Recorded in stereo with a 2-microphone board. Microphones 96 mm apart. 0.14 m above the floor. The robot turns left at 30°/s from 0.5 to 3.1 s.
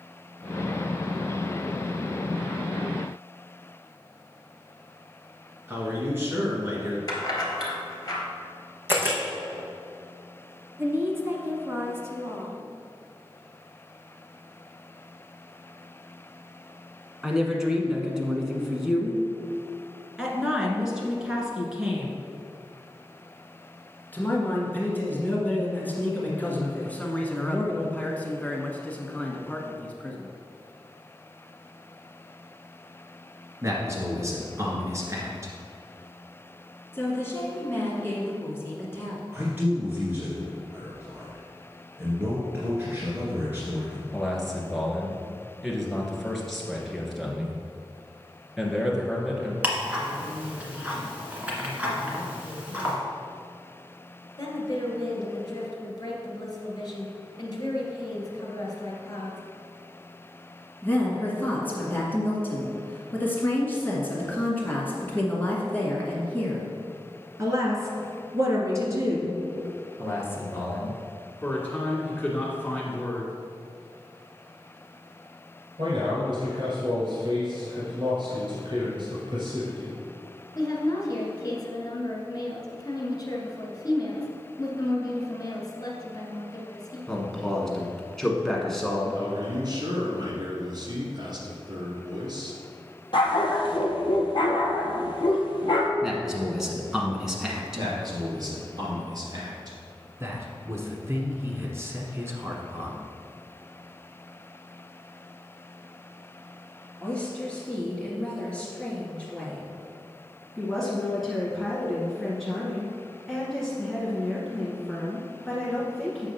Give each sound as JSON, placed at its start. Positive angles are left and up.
{"t": 5.7, "sound": "a man speaking", "side_deg": -25, "distance_m": 2.0}
{"t": 7.1, "sound": "keys jangling", "side_deg": 40, "distance_m": 1.7}
{"t": 8.9, "sound": "a camera shutter", "side_deg": -20, "distance_m": 2.5}
{"t": 10.8, "sound": "a woman speaking", "side_deg": -25, "distance_m": 1.1}
{"t": 17.2, "sound": "a woman speaking", "side_deg": -5, "distance_m": 1.1}
{"t": 20.2, "sound": "a woman speaking", "side_deg": -5, "distance_m": 1.6}
{"t": 24.1, "sound": "a man speaking", "side_deg": 20, "distance_m": 1.8}
{"t": 26.9, "sound": "a man speaking", "side_deg": 15, "distance_m": 1.0}
{"t": 33.6, "sound": "a man speaking", "side_deg": -30, "distance_m": 2.0}
{"t": 36.9, "sound": "a woman speaking", "side_deg": 25, "distance_m": 1.9}
{"t": 39.3, "sound": "a man speaking", "side_deg": -20, "distance_m": 2.5}
{"t": 44.1, "sound": "a man speaking", "side_deg": 0, "distance_m": 1.8}
{"t": 49.6, "sound": "ticking", "side_deg": -15, "distance_m": 1.7}
{"t": 54.4, "sound": "a woman speaking", "side_deg": 40, "distance_m": 2.0}
{"t": 60.8, "sound": "a woman speaking", "side_deg": 20, "distance_m": 1.9}
{"t": 67.4, "sound": "a woman speaking", "side_deg": -35, "distance_m": 2.0}
{"t": 70.0, "sound": "a man speaking", "side_deg": 25, "distance_m": 2.0}
{"t": 71.4, "sound": "a man speaking", "side_deg": 20, "distance_m": 1.8}
{"t": 75.8, "sound": "a man speaking", "side_deg": -55, "distance_m": 1.9}
{"t": 80.5, "sound": "a woman speaking", "side_deg": 40, "distance_m": 1.5}
{"t": 87.1, "sound": "a man speaking", "side_deg": 5, "distance_m": 1.3}
{"t": 89.1, "sound": "a man speaking", "side_deg": -45, "distance_m": 2.5}
{"t": 93.1, "sound": "a dog barking", "side_deg": 60, "distance_m": 1.0}
{"t": 96.0, "sound": "a man speaking", "side_deg": -5, "distance_m": 1.2}
{"t": 97.8, "sound": "a man speaking", "side_deg": -40, "distance_m": 3.0}
{"t": 100.2, "sound": "a man speaking", "side_deg": -25, "distance_m": 1.2}
{"t": 107.0, "sound": "a woman speaking", "side_deg": 10, "distance_m": 2.5}
{"t": 110.6, "sound": "a woman speaking", "side_deg": 0, "distance_m": 1.7}